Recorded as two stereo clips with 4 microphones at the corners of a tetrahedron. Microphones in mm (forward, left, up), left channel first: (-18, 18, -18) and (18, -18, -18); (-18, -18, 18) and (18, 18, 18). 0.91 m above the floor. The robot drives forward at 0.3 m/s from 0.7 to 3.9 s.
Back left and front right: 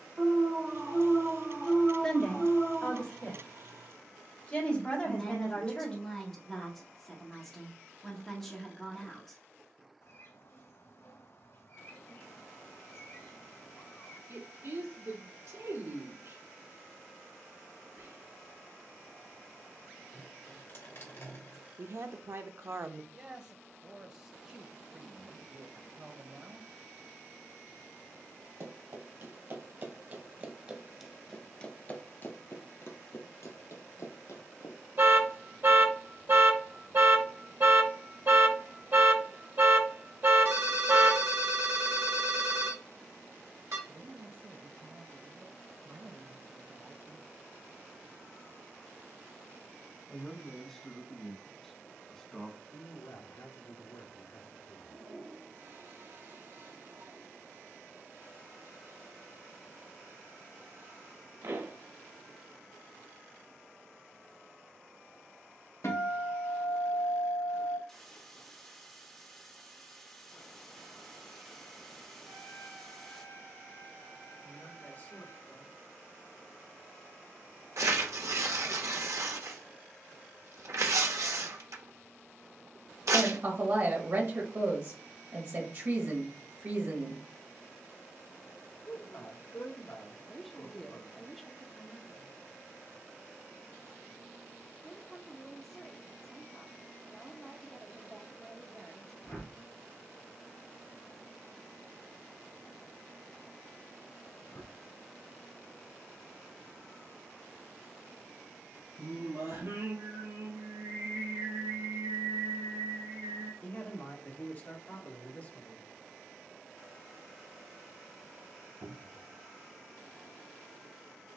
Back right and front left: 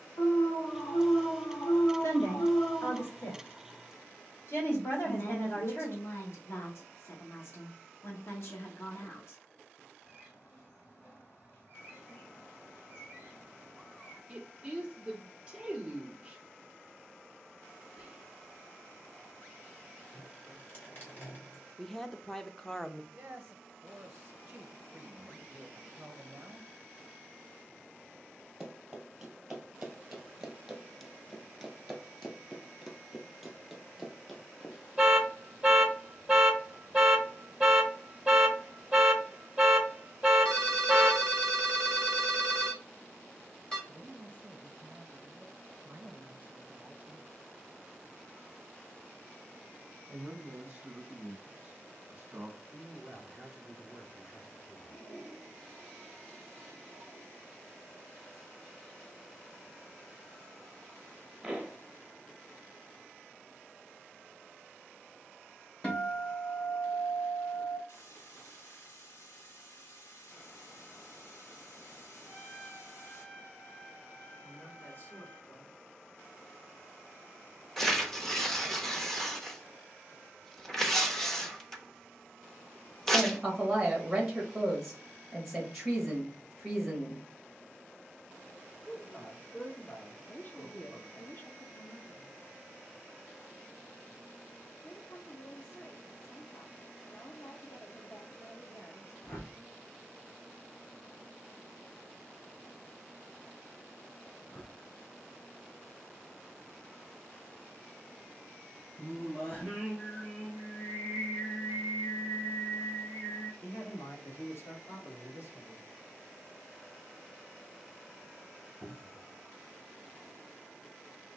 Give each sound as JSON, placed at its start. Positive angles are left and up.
{"t": 0.2, "sound": "an alarm", "azimuth_deg": -115, "distance_m": 1.0}
{"t": 2.0, "sound": "a woman speaking", "azimuth_deg": -150, "distance_m": 1.4}
{"t": 5.0, "sound": "a woman speaking", "azimuth_deg": -140, "distance_m": 1.0}
{"t": 10.0, "sound": "a bird", "azimuth_deg": 165, "distance_m": 3.0}
{"t": 14.3, "sound": "a woman speaking", "azimuth_deg": -25, "distance_m": 2.5}
{"t": 18.0, "sound": "whispering", "azimuth_deg": -25, "distance_m": 1.2}
{"t": 20.1, "sound": "dripping", "azimuth_deg": 180, "distance_m": 1.9}
{"t": 21.8, "sound": "a woman speaking", "azimuth_deg": -55, "distance_m": 0.5}
{"t": 23.1, "sound": "a man speaking", "azimuth_deg": -5, "distance_m": 0.6}
{"t": 28.6, "sound": "running footsteps", "azimuth_deg": -40, "distance_m": 1.9}
{"t": 35.0, "sound": "an alarm", "azimuth_deg": -25, "distance_m": 0.8}
{"t": 40.5, "sound": "a ringtone", "azimuth_deg": -60, "distance_m": 2.0}
{"t": 43.9, "sound": "a man speaking", "azimuth_deg": -5, "distance_m": 0.8}
{"t": 50.1, "sound": "a man speaking", "azimuth_deg": 60, "distance_m": 0.9}
{"t": 52.7, "sound": "a man speaking", "azimuth_deg": 145, "distance_m": 2.5}
{"t": 54.7, "sound": "a toilet flushing", "azimuth_deg": -55, "distance_m": 2.5}
{"t": 61.4, "sound": "a pop", "azimuth_deg": -40, "distance_m": 1.0}
{"t": 65.8, "sound": "a guitar", "azimuth_deg": 155, "distance_m": 2.0}
{"t": 67.9, "sound": "a hiss", "azimuth_deg": -140, "distance_m": 1.3}
{"t": 72.2, "sound": "a trumpet", "azimuth_deg": 170, "distance_m": 1.9}
{"t": 74.4, "sound": "a man speaking", "azimuth_deg": -175, "distance_m": 1.6}
{"t": 77.8, "sound": "tearing paper", "azimuth_deg": -55, "distance_m": 0.8}
{"t": 83.1, "sound": "a woman speaking", "azimuth_deg": -45, "distance_m": 1.4}
{"t": 88.8, "sound": "a man speaking", "azimuth_deg": 170, "distance_m": 2.0}
{"t": 90.3, "sound": "a woman speaking", "azimuth_deg": -135, "distance_m": 0.7}
{"t": 94.8, "sound": "a woman speaking", "azimuth_deg": -145, "distance_m": 0.8}
{"t": 99.2, "sound": "a whoosh", "azimuth_deg": -160, "distance_m": 1.8}
{"t": 104.5, "sound": "a whoosh", "azimuth_deg": -175, "distance_m": 2.0}
{"t": 109.0, "sound": "singing", "azimuth_deg": -60, "distance_m": 3.0}
{"t": 113.6, "sound": "a man speaking", "azimuth_deg": -165, "distance_m": 1.7}
{"t": 118.8, "sound": "a cupboard door", "azimuth_deg": -70, "distance_m": 0.7}